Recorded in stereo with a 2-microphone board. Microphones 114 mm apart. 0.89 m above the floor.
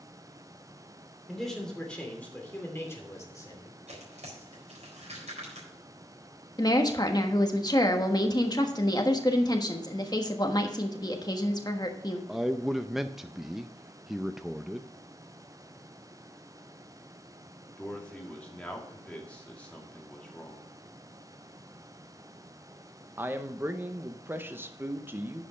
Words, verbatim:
Conditions were changed, but human nature was the same. The marriage partner who is mature will maintain trust in the other's good intentions in the face of what might seem to be occasions for hurt feelings. I would have meant to be, he retorted. Dorothy was now convinced that something was wrong. I am bringing the precious food to you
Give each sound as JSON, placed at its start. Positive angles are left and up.
{"t": 1.3, "sound": "a man speaking", "side_deg": 5, "distance_m": 2.5}
{"t": 3.9, "sound": "tearing paper", "side_deg": -80, "distance_m": 4.5}
{"t": 6.6, "sound": "a woman speaking", "side_deg": 35, "distance_m": 1.3}
{"t": 12.3, "sound": "a man speaking", "side_deg": 0, "distance_m": 0.5}
{"t": 17.8, "sound": "a man speaking", "side_deg": 15, "distance_m": 2.0}
{"t": 23.2, "sound": "a man speaking", "side_deg": -20, "distance_m": 0.7}